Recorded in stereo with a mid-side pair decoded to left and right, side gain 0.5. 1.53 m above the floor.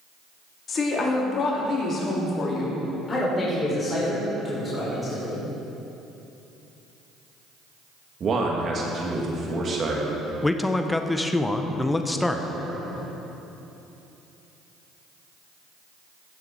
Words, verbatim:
See, I have brought these home for you. I don't think he has a cipher to prescribe instantly. Juan has to deal with the foresight. Wait till I've got this shoe on, and let's start.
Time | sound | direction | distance
0.7 | a woman speaking | 45° left | 3 m
3.1 | a man speaking | 25° left | 4.5 m
8.2 | a man speaking | 45° right | 3 m
10.4 | a man speaking | 15° left | 1.0 m